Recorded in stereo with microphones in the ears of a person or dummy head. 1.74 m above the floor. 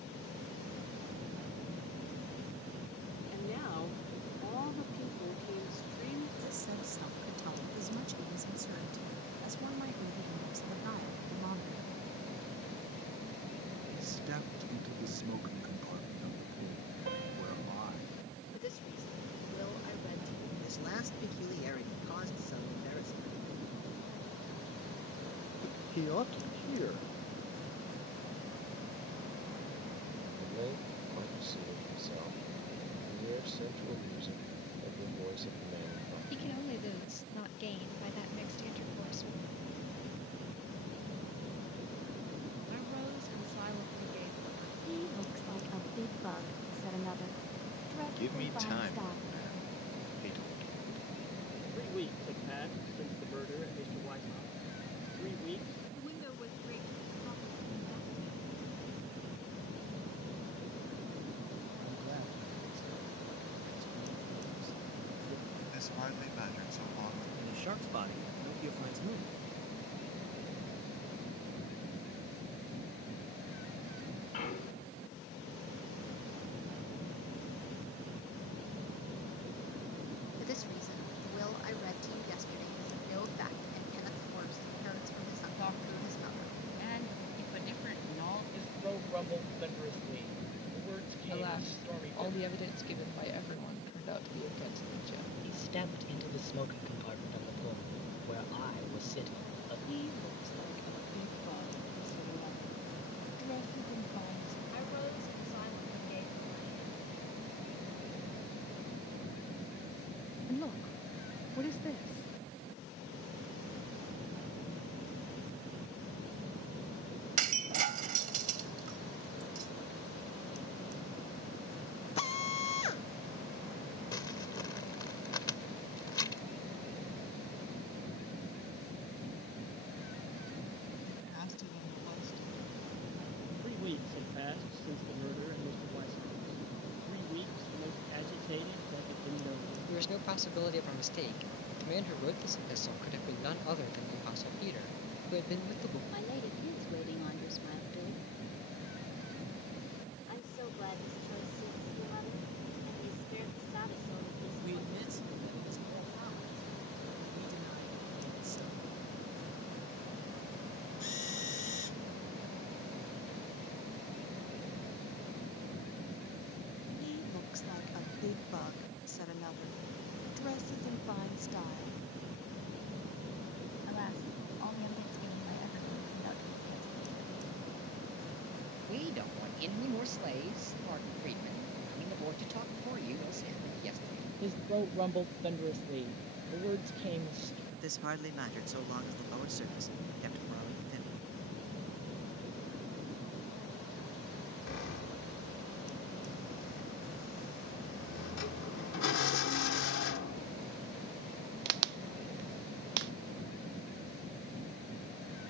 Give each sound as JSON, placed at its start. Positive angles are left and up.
{"t": 3.3, "sound": "a woman speaking", "side_deg": 55}
{"t": 6.4, "sound": "a woman speaking", "side_deg": -65}
{"t": 13.9, "sound": "a man speaking", "side_deg": -65}
{"t": 17.1, "sound": "a piano", "side_deg": -65}
{"t": 18.5, "sound": "a woman speaking", "side_deg": 45}
{"t": 20.6, "sound": "a man speaking", "side_deg": 65}
{"t": 25.6, "sound": "a man speaking", "side_deg": 40}
{"t": 30.4, "sound": "a man speaking", "side_deg": -35}
{"t": 36.3, "sound": "a woman speaking", "side_deg": 40}
{"t": 42.7, "sound": "a woman speaking", "side_deg": -55}
{"t": 44.9, "sound": "a woman speaking", "side_deg": 0}
{"t": 48.2, "sound": "a man speaking", "side_deg": 60}
{"t": 51.8, "sound": "a man speaking", "side_deg": 5}
{"t": 56.0, "sound": "a woman speaking", "side_deg": 15}
{"t": 61.8, "sound": "a man speaking", "side_deg": -70}
{"t": 65.6, "sound": "a man speaking", "side_deg": 55}
{"t": 67.4, "sound": "a man speaking", "side_deg": -45}
{"t": 74.3, "sound": "a clunk", "side_deg": 50}
{"t": 80.4, "sound": "a woman speaking", "side_deg": 60}
{"t": 85.6, "sound": "a man speaking", "side_deg": 55}
{"t": 88.5, "sound": "a woman speaking", "side_deg": -5}
{"t": 91.3, "sound": "a woman speaking", "side_deg": 30}
{"t": 95.4, "sound": "a man speaking", "side_deg": 40}
{"t": 99.9, "sound": "a woman speaking", "side_deg": 45}
{"t": 104.7, "sound": "a woman speaking", "side_deg": 65}
{"t": 110.5, "sound": "a woman speaking", "side_deg": 15}
{"t": 117.4, "sound": "breaking glass", "side_deg": -45}
{"t": 122.2, "sound": "a drill", "side_deg": 40}
{"t": 124.1, "sound": "crumpling", "side_deg": 25}
{"t": 131.1, "sound": "a woman speaking", "side_deg": 75}
{"t": 133.6, "sound": "a man speaking", "side_deg": -30}
{"t": 139.9, "sound": "a man speaking", "side_deg": 60}
{"t": 146.1, "sound": "a woman speaking", "side_deg": 55}
{"t": 150.3, "sound": "a woman speaking", "side_deg": 45}
{"t": 154.6, "sound": "a man speaking", "side_deg": -70}
{"t": 161.0, "sound": "a drill", "side_deg": 50}
{"t": 167.0, "sound": "a woman speaking", "side_deg": 75}
{"t": 173.9, "sound": "a woman speaking", "side_deg": 85}
{"t": 178.9, "sound": "a man speaking", "side_deg": -50}
{"t": 184.4, "sound": "a woman speaking", "side_deg": -40}
{"t": 187.7, "sound": "a man speaking", "side_deg": -75}
{"t": 194.7, "sound": "a sliding door", "side_deg": 75}
{"t": 201.7, "sound": "a crack", "side_deg": -60}